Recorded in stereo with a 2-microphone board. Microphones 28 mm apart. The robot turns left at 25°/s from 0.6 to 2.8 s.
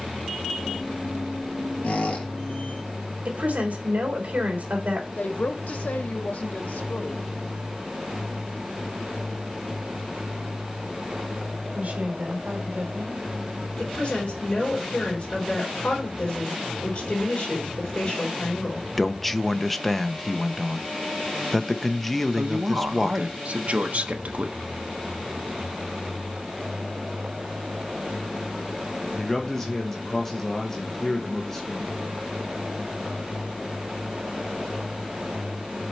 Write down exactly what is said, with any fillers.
It presents no appearance of that. They wrote to say you wasn't in school. It presents no appearance of that cognitism which diminishes the facial angle. Don't you understand, he went on, that the congealing oh, of this are, water, said George skeptically. He rubbed his hands across his eyes and peered into the screen.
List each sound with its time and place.
1.8 s a squeak: 70° left (ahead or behind), 2.5 m; by 2.3 s 60° left (ahead or behind), 2.5 m
3.2 s a woman speaking: 70° right (ahead or behind), 3 m
5.2 s a woman speaking: 70° left (ahead or behind), 0.9 m
11.7 s a woman speaking: 85° right, 2.5 m
13.8 s a woman speaking: 60° left (ahead or behind), 3.5 m
19.0 s a man speaking: 5° left (ahead or behind), 0.5 m
22.4 s a woman speaking: 65° right (ahead or behind), 0.8 m
29.2 s a man speaking: 15° left (ahead or behind), 0.9 m